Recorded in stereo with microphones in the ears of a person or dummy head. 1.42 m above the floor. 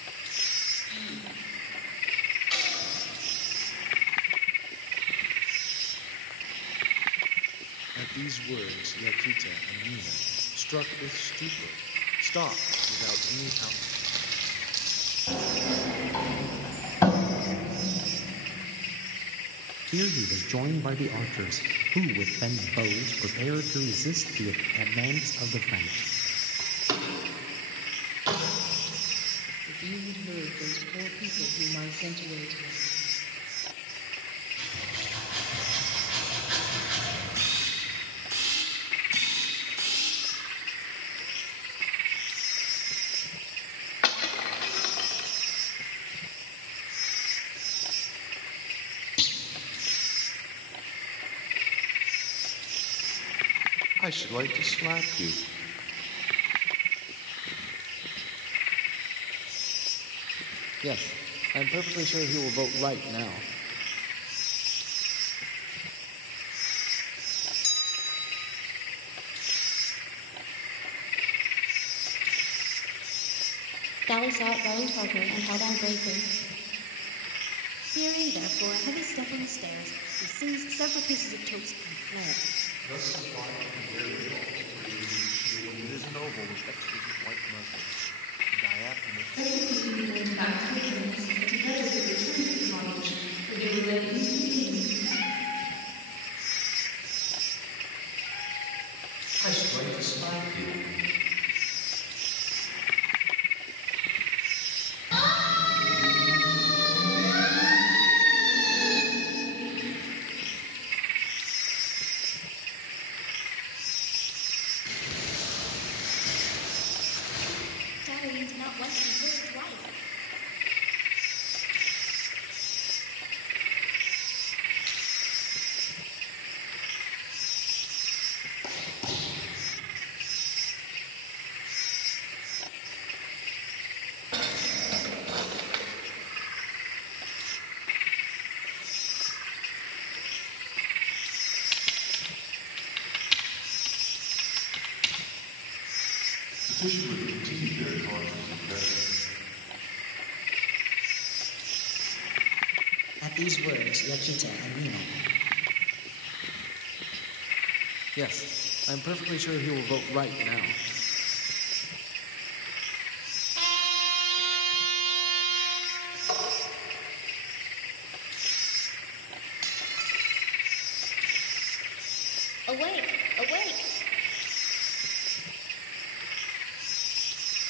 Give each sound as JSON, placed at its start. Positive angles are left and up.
{"t": 0.9, "sound": "a gasp", "side_deg": 40, "distance_m": 2.5}
{"t": 2.5, "sound": "a gunshot", "side_deg": 5, "distance_m": 5.5}
{"t": 8.0, "sound": "a man speaking", "side_deg": 65, "distance_m": 0.8}
{"t": 12.7, "sound": "crumpling", "side_deg": -20, "distance_m": 2.0}
{"t": 15.3, "sound": "a sliding door", "side_deg": 20, "distance_m": 4.0}
{"t": 19.9, "sound": "a man speaking", "side_deg": -40, "distance_m": 0.5}
{"t": 26.6, "sound": "a door slam", "side_deg": -20, "distance_m": 3.0}
{"t": 29.7, "sound": "a woman speaking", "side_deg": -30, "distance_m": 1.3}
{"t": 34.6, "sound": "sawing", "side_deg": -5, "distance_m": 9.0}
{"t": 37.3, "sound": "a camera shutter", "side_deg": -15, "distance_m": 1.6}
{"t": 44.0, "sound": "breaking glass", "side_deg": 45, "distance_m": 1.3}
{"t": 49.2, "sound": "a clunk", "side_deg": 30, "distance_m": 2.0}
{"t": 54.0, "sound": "a man speaking", "side_deg": 0, "distance_m": 0.6}
{"t": 60.8, "sound": "a man speaking", "side_deg": -20, "distance_m": 0.6}
{"t": 67.6, "sound": "a bell", "side_deg": 30, "distance_m": 4.5}
{"t": 74.1, "sound": "a woman speaking", "side_deg": 35, "distance_m": 1.1}
{"t": 78.0, "sound": "a woman speaking", "side_deg": -55, "distance_m": 1.0}
{"t": 82.8, "sound": "a man speaking", "side_deg": -10, "distance_m": 8.0}
{"t": 85.8, "sound": "a man speaking", "side_deg": 15, "distance_m": 1.1}
{"t": 89.4, "sound": "a woman speaking", "side_deg": 85, "distance_m": 9.5}
{"t": 95.0, "sound": "a cat meowing", "side_deg": 20, "distance_m": 1.2}
{"t": 99.4, "sound": "a man speaking", "side_deg": 90, "distance_m": 6.5}
{"t": 105.1, "sound": "a siren", "side_deg": 35, "distance_m": 7.5}
{"t": 114.8, "sound": "crumpling", "side_deg": 70, "distance_m": 6.5}
{"t": 118.0, "sound": "a woman speaking", "side_deg": 65, "distance_m": 2.5}
{"t": 124.9, "sound": "a finger snap", "side_deg": -35, "distance_m": 7.5}
{"t": 128.6, "sound": "writing", "side_deg": 55, "distance_m": 5.5}
{"t": 134.3, "sound": "a drawer", "side_deg": -35, "distance_m": 1.7}
{"t": 141.7, "sound": "typing on a keyboard", "side_deg": -5, "distance_m": 1.8}
{"t": 146.7, "sound": "a man speaking", "side_deg": -25, "distance_m": 7.5}
{"t": 153.2, "sound": "a man speaking", "side_deg": 90, "distance_m": 1.4}
{"t": 158.2, "sound": "a man speaking", "side_deg": 70, "distance_m": 0.7}
{"t": 163.6, "sound": "a trumpet", "side_deg": -40, "distance_m": 3.5}
{"t": 166.3, "sound": "tapping", "side_deg": 80, "distance_m": 7.0}
{"t": 169.6, "sound": "dishes clattering", "side_deg": -20, "distance_m": 0.9}
{"t": 172.7, "sound": "a woman speaking", "side_deg": 45, "distance_m": 1.2}